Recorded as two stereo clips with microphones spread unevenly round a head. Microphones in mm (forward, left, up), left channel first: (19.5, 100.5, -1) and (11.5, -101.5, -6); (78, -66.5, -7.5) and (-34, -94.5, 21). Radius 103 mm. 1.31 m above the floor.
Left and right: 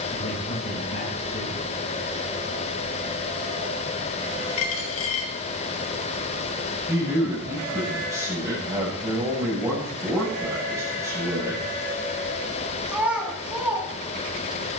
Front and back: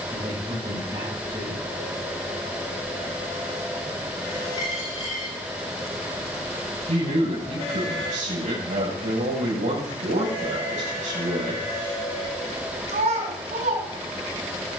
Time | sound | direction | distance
0.1 | a man speaking | 135° left | 7.5 m
4.6 | a dropped coin | 90° left | 4 m
6.9 | a man speaking | 170° right | 8 m
12.9 | a child speaking | straight behind | 5.5 m